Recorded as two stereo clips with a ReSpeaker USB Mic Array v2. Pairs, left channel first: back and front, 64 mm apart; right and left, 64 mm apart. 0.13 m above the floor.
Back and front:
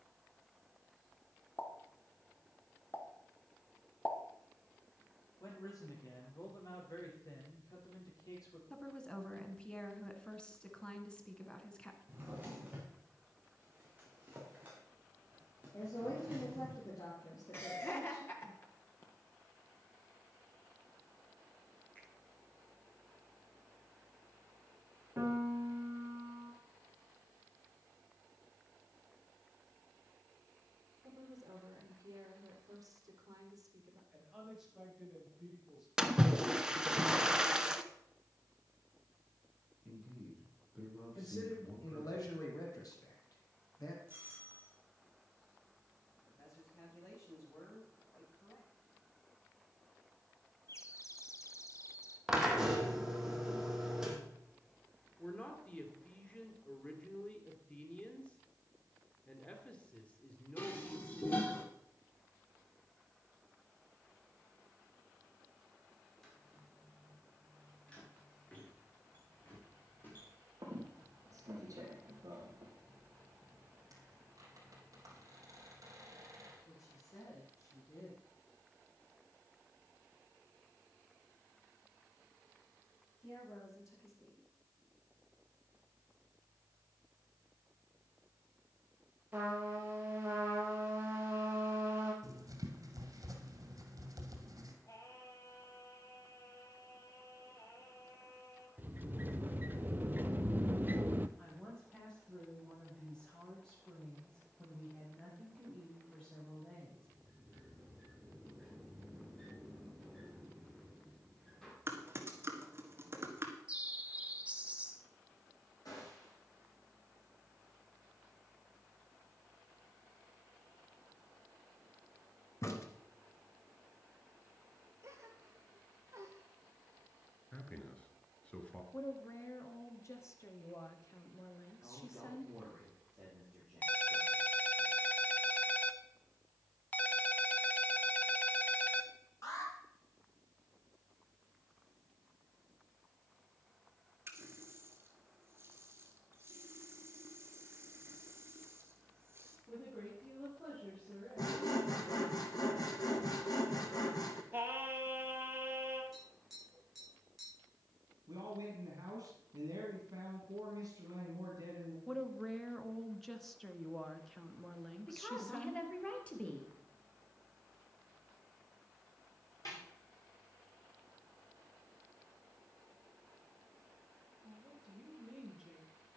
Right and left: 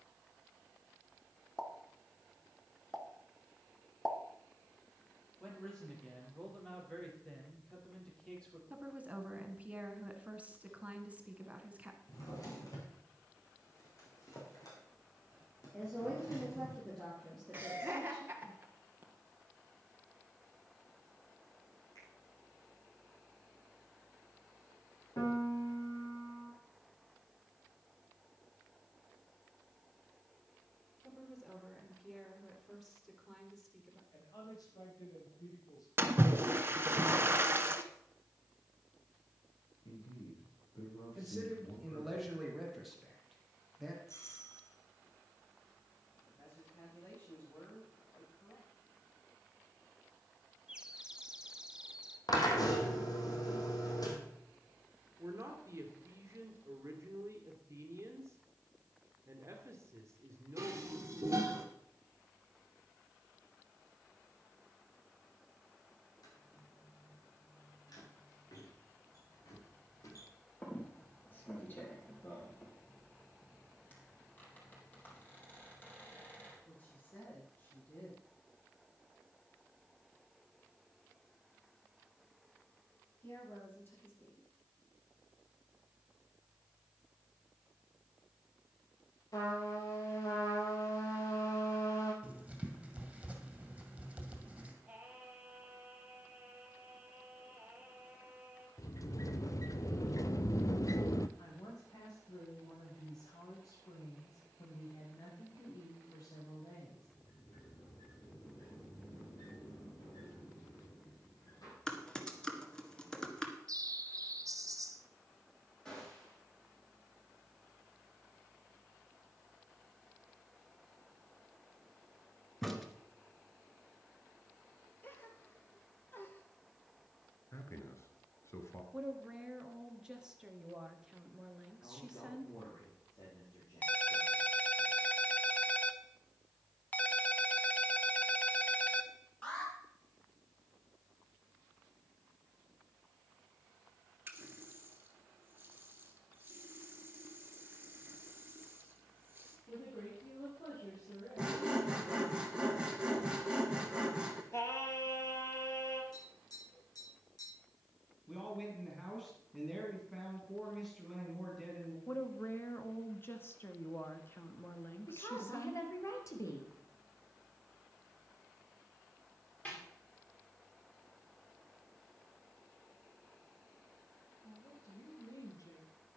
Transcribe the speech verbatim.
When risen again, roll them out very thin, cut them into cakes with... Supper was over, and Pierre, who at first declined to speak about his cat... It has always been a touch of the doctrines that Supper was over, and Pierre, who at first declined to speak about... An unexpected and beautiful... Indeed, their love considered in the leisurely retrospect that the professor's calculations were correct. Were not the Ephesians originally Athenians? And Ephesus is no... What she said, she did. Pierre rose and took his seat. Through one of these hard springs when we had nothing to eat for several days. Happiness, so far. What a rare old jester you are, Count Marlanx, oh, she said. Don't worry, said Mister Jackson. With a great deal of pleasure, sir. We all went in the house, and there we found poor Mister Langmore dead and... What a rare old jester you are, Count Marlanx, she said. Because I have every right to be. What do you mean, Jake?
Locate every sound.
1.6 s a pop: 170° right, 1.1 m
5.4 s a man speaking: 165° right, 4.5 m
8.7 s a woman speaking: 120° left, 1.5 m
12.1 s a drawer: 65° right, 4.5 m
15.7 s a woman speaking: 175° right, 3 m
17.5 s laughter: 140° left, 1.8 m
21.9 s a finger snap: 115° right, 7 m
25.2 s a piano: 55° right, 4.5 m
31.0 s a woman speaking: 5° right, 3 m
34.1 s a man speaking: 85° right, 4.5 m
36.0 s a splash: 75° left, 0.9 m
39.9 s a man speaking: 85° right, 6.5 m
41.1 s a man speaking: straight behind, 4 m
44.1 s a doorbell: 55° right, 4 m
46.1 s a man speaking: 145° right, 9 m
50.7 s a bird: 165° left, 0.8 m
52.3 s a drill: 80° right, 2.5 m
55.2 s a man speaking: 115° left, 2.5 m
60.6 s dishes clattering: 125° left, 2.5 m
66.2 s footsteps: 95° right, 5 m; by 70.3 s 120° right, 6 m
70.6 s a squeak: 25° right, 4 m
76.7 s a woman speaking: 150° right, 6 m
83.2 s a woman speaking: 145° right, 7 m
89.3 s a trumpet: 60° right, 4 m
92.2 s writing: 20° left, 2 m
94.9 s singing: 155° left, 2.5 m
98.8 s a sliding door: 60° right, 0.6 m
101.4 s a woman speaking: 100° right, 7 m
107.1 s a sliding door: 100° right, 5.5 m
111.9 s typing on a keyboard: 20° right, 1.6 m
113.7 s a bird: 70° left, 1.2 m
115.8 s a gunshot: 165° right, 5.5 m
122.6 s a crack: 175° right, 1.5 m
125.0 s a gasp: 35° right, 1.5 m
127.5 s a man speaking: 115° right, 1.6 m
128.9 s a woman speaking: 165° left, 1.6 m
131.8 s a man speaking: 75° right, 6.5 m
133.8 s a ringtone: 135° right, 0.7 m
139.4 s an alarm: 160° right, 3.5 m
144.3 s a running tap: 40° left, 1.6 m
149.7 s a woman speaking: 105° right, 5.5 m
151.4 s sawing: 165° left, 1.7 m
154.5 s singing: 55° right, 1.8 m
156.1 s tapping: 85° right, 6.5 m
158.3 s a man speaking: straight ahead, 3.5 m
162.1 s a woman speaking: 95° right, 1.2 m
165.1 s a woman speaking: 110° right, 2.5 m
169.7 s a snare drum: 155° right, 6.5 m
174.4 s a woman speaking: 80° right, 3.5 m